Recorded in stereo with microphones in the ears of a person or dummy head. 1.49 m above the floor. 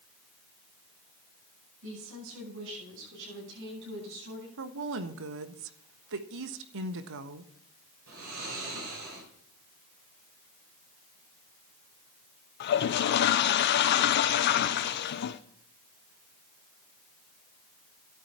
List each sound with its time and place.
1.8 s a woman speaking: 70° right (ahead or behind), 9 m; by 4.5 s 60° right (ahead or behind), 10 m
4.6 s a woman speaking: 65° right (ahead or behind), 1.2 m
8.1 s snoring: 85° right, 7 m
12.6 s a toilet flushing: 55° left (ahead or behind), 0.7 m